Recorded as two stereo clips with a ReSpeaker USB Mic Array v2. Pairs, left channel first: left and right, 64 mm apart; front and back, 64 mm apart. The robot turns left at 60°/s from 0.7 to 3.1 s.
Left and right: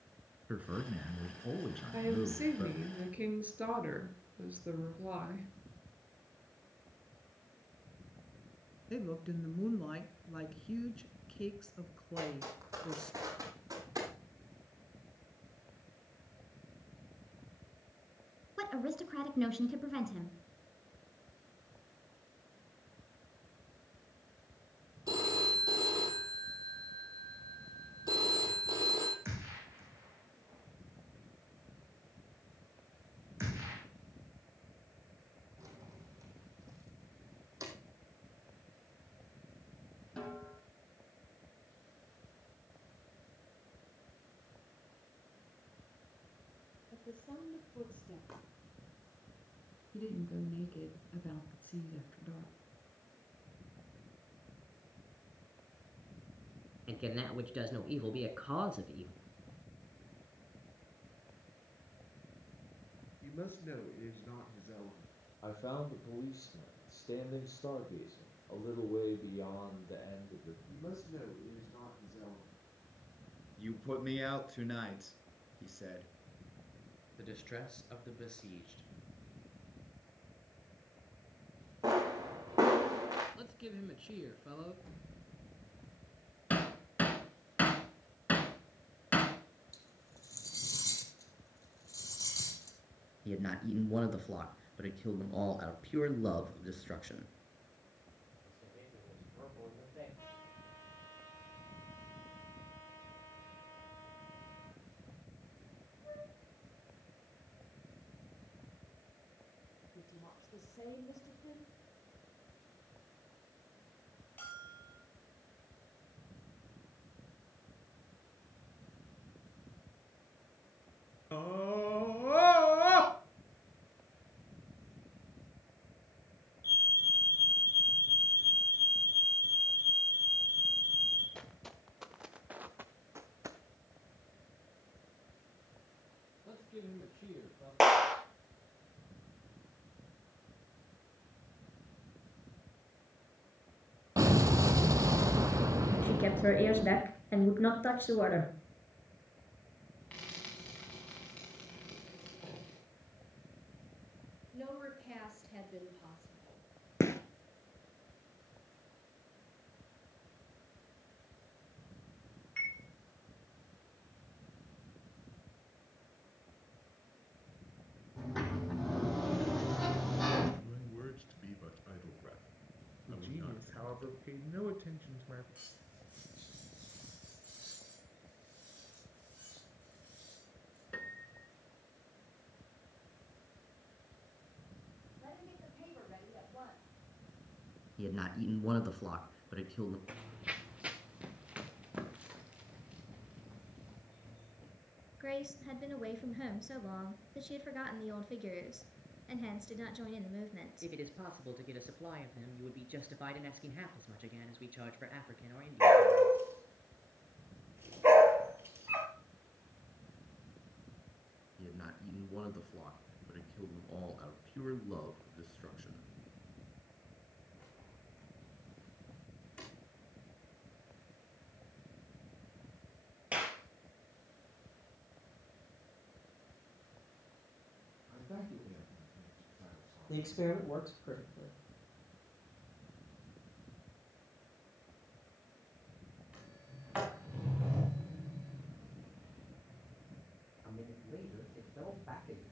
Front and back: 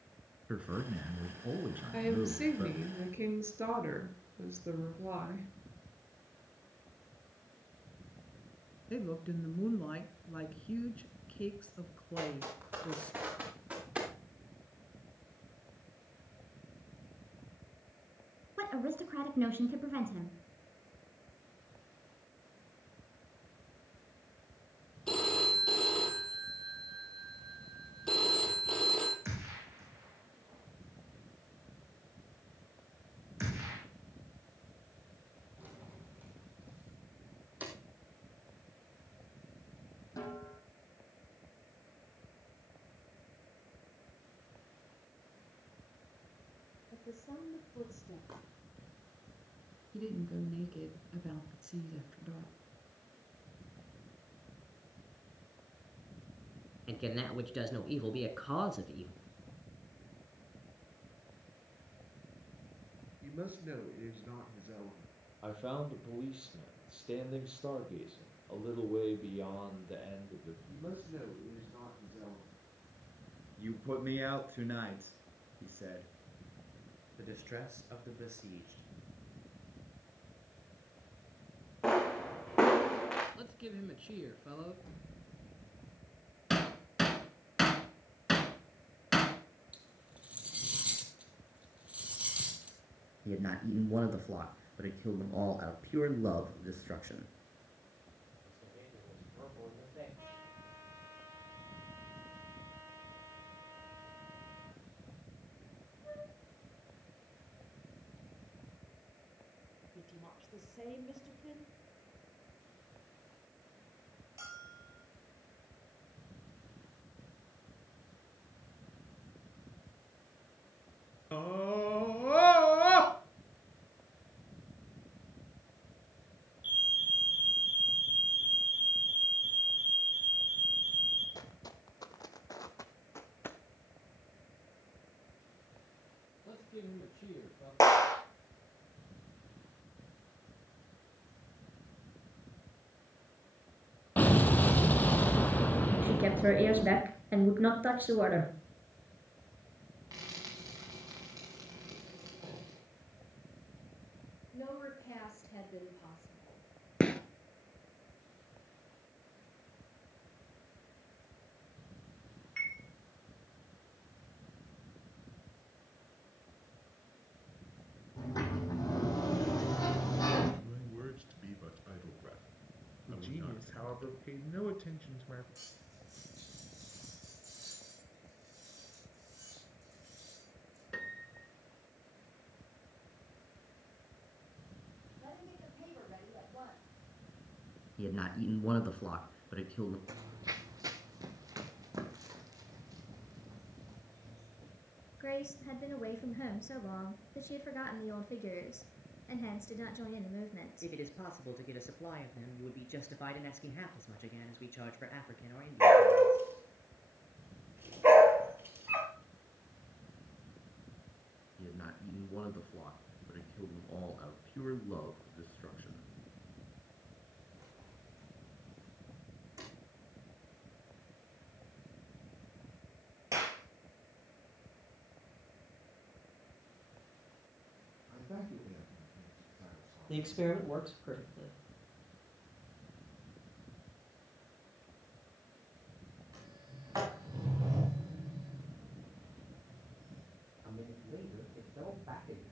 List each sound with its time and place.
0.5 s a man speaking: 130° right, 1.3 m; by 2.8 s 105° left, 1.3 m
1.9 s a woman speaking: 75° right, 2 m; by 5.5 s 150° right, 2 m
8.9 s a woman speaking: 30° left, 1.1 m
12.2 s footsteps: 130° right, 6 m; by 14.1 s 110° right, 5.5 m
18.6 s a woman speaking: 170° right, 1.5 m
25.1 s a phone ringing: 80° right, 2 m
29.2 s a gunshot: 140° right, 5.5 m
35.6 s keys jangling: 120° right, 3 m
40.2 s a snare drum: 15° left, 3.5 m
46.9 s a woman speaking: 20° left, 2.5 m
48.3 s chopping: 175° left, 9.5 m
49.9 s a woman speaking: 115° left, 1.7 m
56.9 s a man speaking: 105° right, 1.1 m
63.2 s a woman speaking: 130° left, 2 m
65.4 s a man speaking: 105° left, 3 m
70.7 s a woman speaking: 120° left, 4 m
73.6 s a man speaking: 175° right, 1.5 m
77.2 s a man speaking: 165° left, 2 m
81.8 s a pop: 85° right, 3 m
83.3 s a man speaking: 145° right, 1.1 m
84.8 s an explosion: 10° right, 4.5 m
86.5 s hammering: 80° left, 1.4 m
89.7 s cutlery clinking: 110° left, 1.8 m
93.2 s a man speaking: 175° left, 1.4 m
98.4 s a man speaking: 155° right, 9.5 m
100.2 s a trumpet: 140° left, 4 m
106.0 s a flute: 65° left, 3.5 m
110.0 s a woman speaking: 95° left, 3.5 m
114.4 s a bell: 145° left, 2.5 m
121.3 s a scream: 50° left, 1.7 m
126.6 s a fire alarm: 120° right, 7 m
131.3 s footsteps: 10° left, 1.3 m; by 133.6 s 55° right, 1.2 m
136.4 s a man speaking: 10° left, 4 m
137.8 s a clap: 5° right, 2.5 m
144.2 s an explosion: 60° right, 0.7 m
146.0 s a woman speaking: 130° left, 2 m
150.1 s frying: 165° left, 5.5 m
154.5 s a woman speaking: 5° right, 2.5 m
157.0 s a gunshot: 70° left, 0.7 m
162.6 s a chime: 50° left, 1.7 m
168.2 s a sliding door: 5° left, 2.5 m
170.6 s a man speaking: 135° left, 1.8 m
173.1 s a man speaking: 60° right, 1.3 m
175.6 s cutlery clinking: 160° right, 5.5 m
180.9 s a piano: 60° left, 0.7 m
185.2 s a woman speaking: 160° right, 7.5 m
188.0 s a man speaking: 10° left, 1.4 m
190.1 s running footsteps: 160° right, 0.5 m
195.2 s a woman speaking: 10° right, 1.4 m
200.8 s a man speaking: 35° right, 1.6 m
205.8 s a dog barking: 135° right, 1.2 m
211.6 s a man speaking: 15° left, 1.5 m
217.6 s keys jangling: 165° left, 6.5 m
223.3 s a clap: 155° right, 3 m
228.1 s a man speaking: 140° right, 5 m
230.1 s a man speaking: 105° left, 3.5 m
236.3 s a sliding door: 160° right, 5 m
240.6 s a man speaking: 175° right, 8.5 m